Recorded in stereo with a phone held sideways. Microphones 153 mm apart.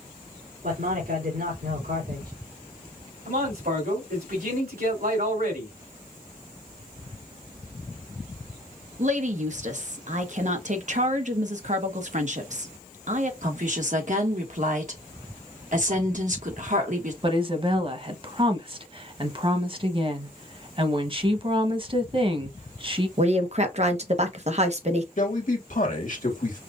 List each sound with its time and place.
0.6 s a man speaking: 70° right (ahead or behind), 3 m
3.2 s a man speaking: 85° right, 3.5 m
9.0 s a woman speaking: 55° right (ahead or behind), 1.1 m
13.4 s a woman speaking: 55° right (ahead or behind), 1.4 m
17.2 s a woman speaking: 35° right (ahead or behind), 0.9 m
23.2 s a woman speaking: 45° right (ahead or behind), 0.9 m
25.2 s a man speaking: 60° left (ahead or behind), 1.6 m